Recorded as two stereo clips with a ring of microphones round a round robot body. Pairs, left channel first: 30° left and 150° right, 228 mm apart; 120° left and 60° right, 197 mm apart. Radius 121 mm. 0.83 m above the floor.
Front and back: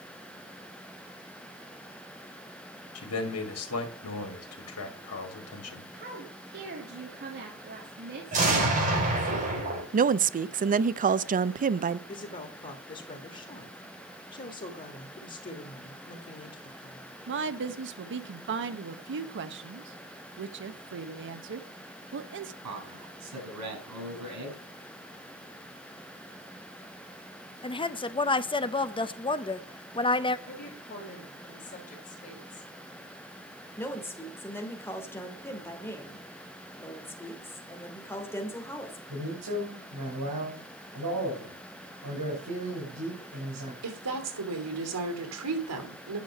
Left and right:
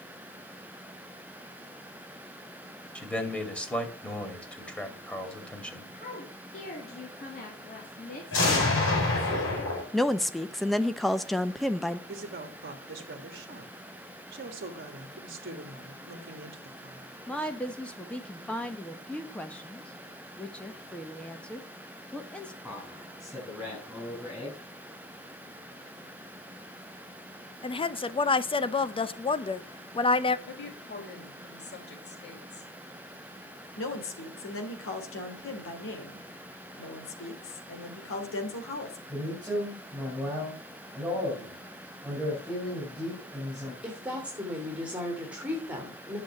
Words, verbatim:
She then made a slight noise to attract Carl's attention. How dare you come after us, miss? No one speaks, and then he calls John Pym by... Isabel Croft was rather shy. She was so glad he stood in there, looking into the camera. My business will be confined to a few questions, which are freely answered. We'll inst- huh, said the rat, over egg. And hence at what I said above dost wonder, when I never... No one speaks, and then he calls John Pym by name. No one speaks, and then he calls Denzil Hollis. Benito, Manuel, and all of them, under a feeling of deep anxiety. If that's the way you desire to treat them...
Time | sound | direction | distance
3.0 | a man speaking | 35° left | 2.5 m
5.9 | a woman speaking | 170° left | 2 m
8.3 | an explosion | 150° left | 6 m
9.9 | a woman speaking | 155° right | 0.5 m
12.1 | a woman speaking | 25° right | 1.8 m
17.3 | a woman speaking | 155° right | 1.0 m
22.6 | a man speaking | 150° right | 6.5 m
27.6 | a woman speaking | 80° left | 0.8 m
30.5 | a woman speaking | 85° left | 4 m
33.8 | a woman speaking | 110° left | 2.5 m
39.1 | a man speaking | 155° right | 5.5 m
43.8 | a woman speaking | 145° right | 3 m